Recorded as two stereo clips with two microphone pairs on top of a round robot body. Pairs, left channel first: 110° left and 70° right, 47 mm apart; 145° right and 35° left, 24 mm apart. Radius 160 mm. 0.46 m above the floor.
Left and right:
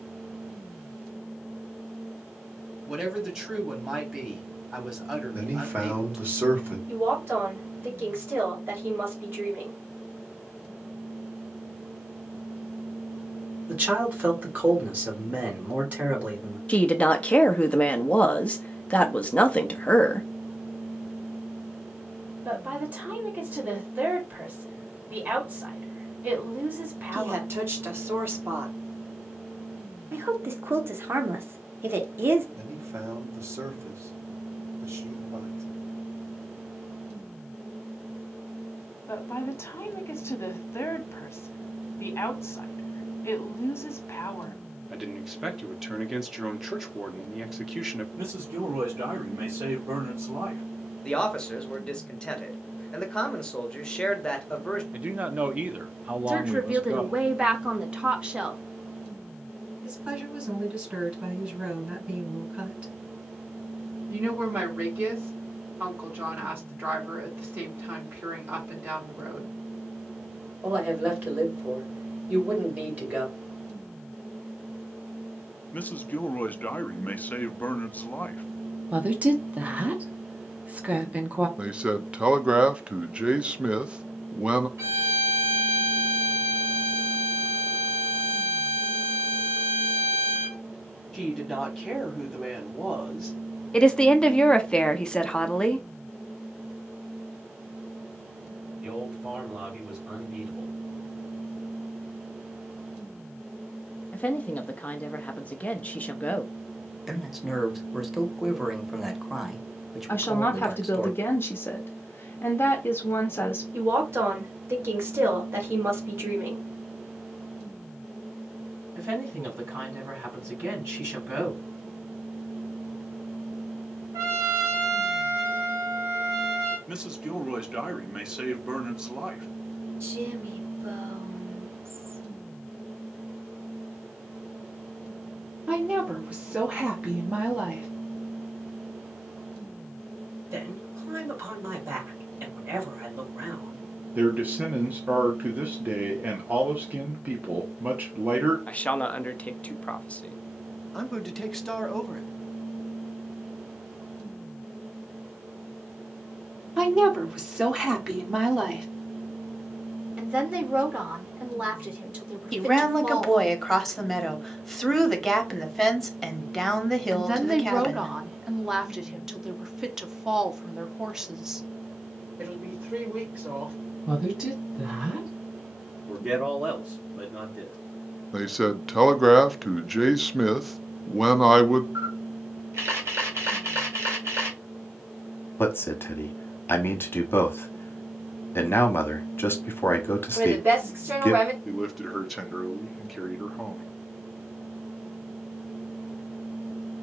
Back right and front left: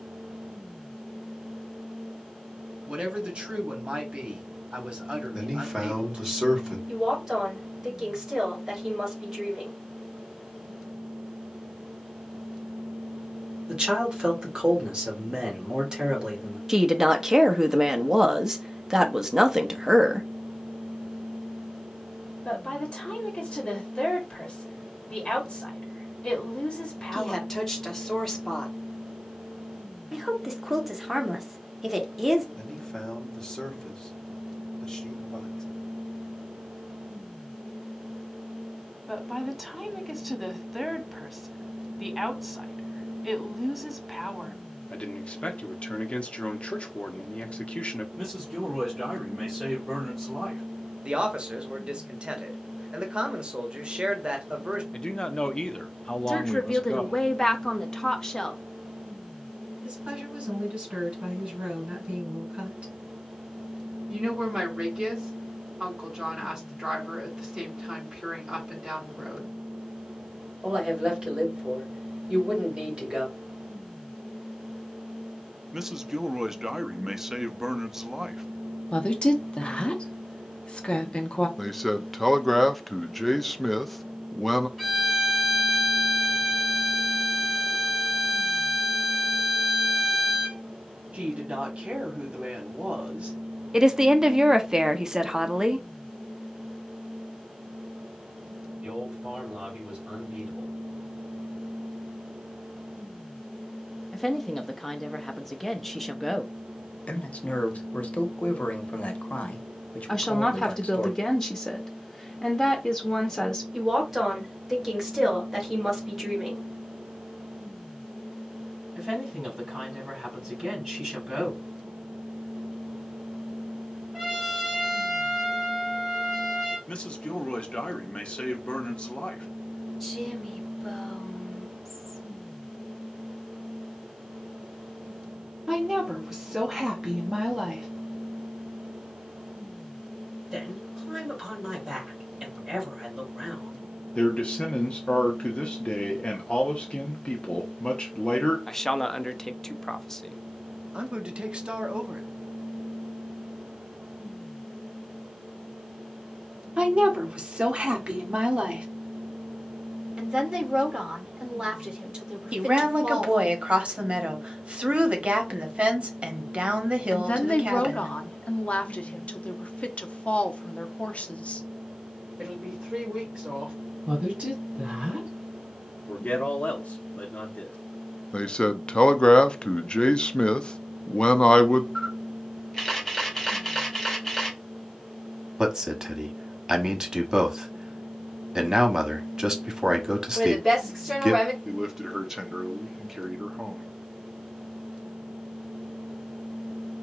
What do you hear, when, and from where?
2.9 s a man speaking: straight ahead, 2 m
5.3 s a man speaking: 30° right, 2.5 m
6.9 s a woman speaking: 30° right, 3.5 m
13.7 s a man speaking: 20° right, 2.5 m
16.7 s a woman speaking: 80° left, 0.8 m
22.4 s a woman speaking: 105° right, 1.9 m
27.1 s a woman speaking: 70° right, 1.8 m
30.1 s a woman speaking: 45° right, 1.4 m
32.5 s a man speaking: 70° right, 1.5 m
39.1 s a woman speaking: 120° left, 1.5 m
44.9 s a man speaking: 145° right, 1.1 m
48.2 s a man speaking: 45° right, 1.7 m
51.0 s a man speaking: 40° left, 1.2 m
54.9 s a man speaking: 100° right, 0.9 m
56.3 s a woman speaking: 90° right, 1.2 m
59.8 s a woman speaking: 5° right, 3.5 m
64.1 s a woman speaking: 30° right, 3 m
70.6 s a man speaking: 15° right, 3.5 m
75.7 s a man speaking: 90° left, 0.8 m
78.9 s a woman speaking: 110° right, 1.2 m
81.6 s a man speaking: 55° right, 0.9 m
84.8 s a violin: 50° right, 2 m
91.1 s a woman speaking: 15° left, 1.8 m
93.7 s a woman speaking: 50° left, 0.9 m
98.8 s a man speaking: 5° right, 2.5 m
104.1 s a woman speaking: 135° left, 0.8 m
107.1 s a man speaking: 150° right, 1.3 m
110.1 s a woman speaking: 145° left, 0.9 m
113.7 s a woman speaking: 40° right, 2.5 m
119.0 s a woman speaking: 35° right, 3.5 m
124.1 s a trumpet: 45° right, 1.8 m
126.9 s a man speaking: 130° right, 1.5 m
130.0 s a woman speaking: 55° right, 2.5 m
135.7 s a woman speaking: 25° right, 1.5 m
140.5 s a woman speaking: 40° right, 3 m
144.2 s a man speaking: 105° right, 1.1 m
148.7 s a man speaking: 150° left, 0.7 m
150.9 s a man speaking: 25° left, 0.9 m
156.8 s a woman speaking: 5° left, 1.4 m
160.2 s a woman speaking: 15° right, 2.5 m
162.5 s a woman speaking: 25° left, 1.5 m
167.1 s a woman speaking: 140° right, 1.0 m
172.4 s a woman speaking: 10° right, 2.5 m
174.1 s a woman speaking: straight ahead, 2.5 m
176.1 s a man speaking: 130° right, 1.1 m
178.3 s a man speaking: 150° right, 0.7 m
181.9 s a camera shutter: 65° right, 2 m
185.6 s a man speaking: 90° left, 1.2 m
190.3 s a woman speaking: 55° right, 2 m
191.7 s a man speaking: 10° left, 1.3 m